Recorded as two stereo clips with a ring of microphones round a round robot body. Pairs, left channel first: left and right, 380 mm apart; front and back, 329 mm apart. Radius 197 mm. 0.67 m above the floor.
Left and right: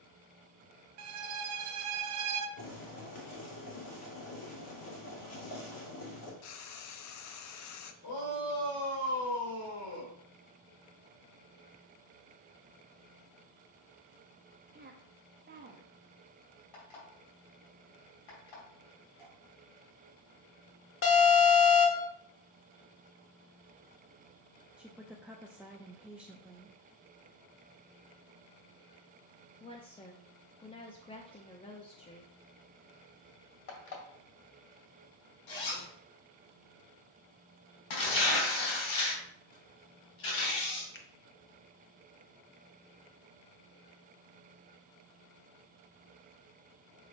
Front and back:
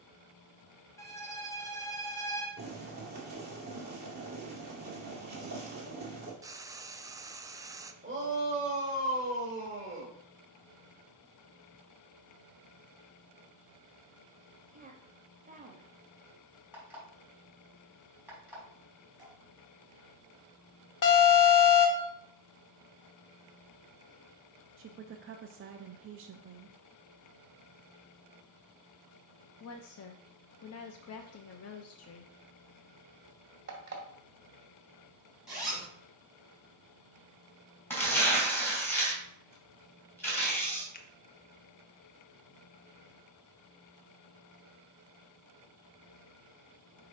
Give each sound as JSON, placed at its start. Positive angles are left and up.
{"t": 1.0, "sound": "a violin", "azimuth_deg": -75, "distance_m": 0.6}
{"t": 2.6, "sound": "boiling", "azimuth_deg": 120, "distance_m": 2.0}
{"t": 6.4, "sound": "frying", "azimuth_deg": 105, "distance_m": 0.6}
{"t": 8.0, "sound": "a shout", "azimuth_deg": 115, "distance_m": 3.5}
{"t": 14.7, "sound": "a woman speaking", "azimuth_deg": -130, "distance_m": 1.1}
{"t": 16.7, "sound": "an alarm clock", "azimuth_deg": 95, "distance_m": 4.0}
{"t": 19.2, "sound": "dripping", "azimuth_deg": 125, "distance_m": 3.5}
{"t": 21.0, "sound": "an alarm", "azimuth_deg": 30, "distance_m": 1.2}
{"t": 24.8, "sound": "a woman speaking", "azimuth_deg": -175, "distance_m": 0.5}
{"t": 29.6, "sound": "a woman speaking", "azimuth_deg": 20, "distance_m": 0.6}
{"t": 33.7, "sound": "an alarm clock", "azimuth_deg": 120, "distance_m": 2.0}
{"t": 35.5, "sound": "a zipper", "azimuth_deg": 90, "distance_m": 3.5}
{"t": 37.9, "sound": "tearing paper", "azimuth_deg": 85, "distance_m": 3.0}
{"t": 40.9, "sound": "a finger snap", "azimuth_deg": 50, "distance_m": 0.9}